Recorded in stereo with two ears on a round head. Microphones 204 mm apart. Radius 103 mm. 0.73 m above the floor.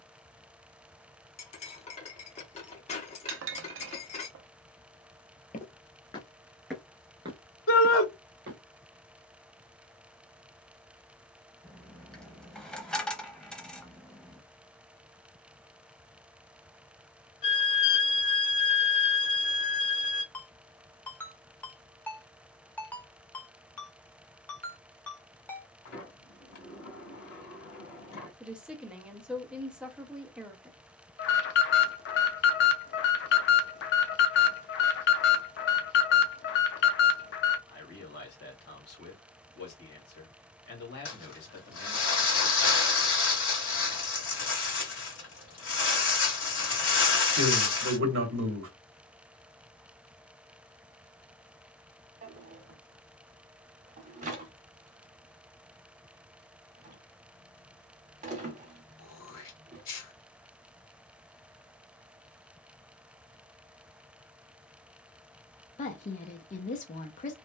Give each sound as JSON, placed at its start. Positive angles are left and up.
{"t": 1.4, "sound": "cutlery clinking", "side_deg": 30, "distance_m": 0.8}
{"t": 3.3, "sound": "dishes clattering", "side_deg": -60, "distance_m": 0.6}
{"t": 5.5, "sound": "footsteps", "side_deg": 35, "distance_m": 1.0}
{"t": 7.7, "sound": "a shout", "side_deg": 55, "distance_m": 1.5}
{"t": 11.6, "sound": "a dropped coin", "side_deg": 5, "distance_m": 0.6}
{"t": 17.4, "sound": "a violin", "side_deg": 35, "distance_m": 1.3}
{"t": 20.3, "sound": "a ringtone", "side_deg": 5, "distance_m": 0.9}
{"t": 25.9, "sound": "a sliding door", "side_deg": 65, "distance_m": 1.8}
{"t": 28.4, "sound": "a woman speaking", "side_deg": -5, "distance_m": 0.6}
{"t": 31.2, "sound": "an alarm", "side_deg": 50, "distance_m": 0.5}
{"t": 37.7, "sound": "a man speaking", "side_deg": 50, "distance_m": 1.4}
{"t": 41.0, "sound": "crumpling", "side_deg": 60, "distance_m": 1.9}
{"t": 47.4, "sound": "a man speaking", "side_deg": -60, "distance_m": 1.1}
{"t": 52.2, "sound": "a drawer", "side_deg": -35, "distance_m": 1.0}
{"t": 59.0, "sound": "throat clearing", "side_deg": 75, "distance_m": 1.2}
{"t": 65.8, "sound": "a woman speaking", "side_deg": 35, "distance_m": 0.7}